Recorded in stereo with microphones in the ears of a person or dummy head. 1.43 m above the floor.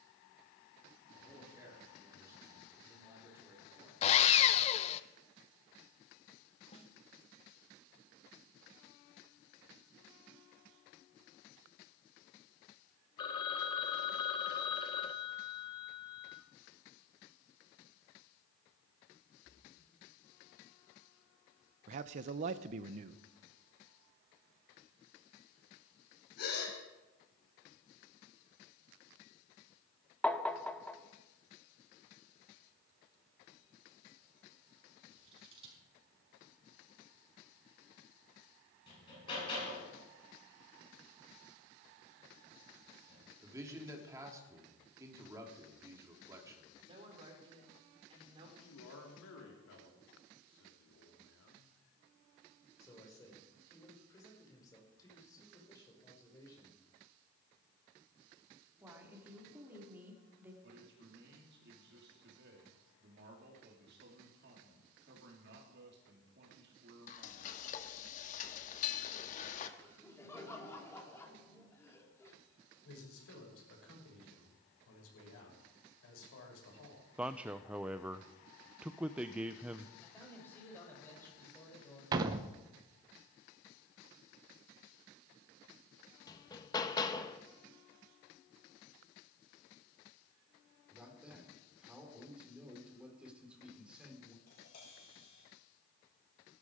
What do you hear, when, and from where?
1.1 s a man speaking: 20° right (ahead or behind), 10 m
4.0 s sawing: 30° left (ahead or behind), 0.7 m
6.7 s a snare drum: 30° left (ahead or behind), 1.4 m
13.2 s a phone ringing: 20° left (ahead or behind), 0.7 m
19.4 s a splash: 60° left (ahead or behind), 1.5 m
21.9 s a man speaking: 45° right (ahead or behind), 0.6 m
26.4 s a gasp: 60° left (ahead or behind), 5 m
30.2 s tapping: 5° left (ahead or behind), 1.0 m
35.1 s scissors: 40° right (ahead or behind), 5.5 m
38.9 s hammering: 25° left (ahead or behind), 9.5 m
43.4 s a man speaking: 25° right (ahead or behind), 3 m
46.8 s a woman speaking: 35° right (ahead or behind), 5 m
48.6 s a man speaking: 85° left, 3 m
52.8 s a man speaking: 15° left (ahead or behind), 5.5 m
58.8 s a woman speaking: 15° right (ahead or behind), 3 m
60.6 s a man speaking: 70° right (ahead or behind), 3.5 m
67.1 s frying: 40° left (ahead or behind), 1.4 m
69.8 s laughter: 10° left (ahead or behind), 3.5 m
72.8 s a man speaking: 85° left, 6 m
77.2 s a man speaking: 10° right (ahead or behind), 0.6 m
80.0 s a man speaking: 10° left (ahead or behind), 7.5 m
82.1 s a door slam: 25° right (ahead or behind), 0.6 m
86.3 s hammering: 15° left (ahead or behind), 1.0 m
90.9 s a man speaking: 10° right (ahead or behind), 4 m
94.5 s tapping: 45° left (ahead or behind), 6.5 m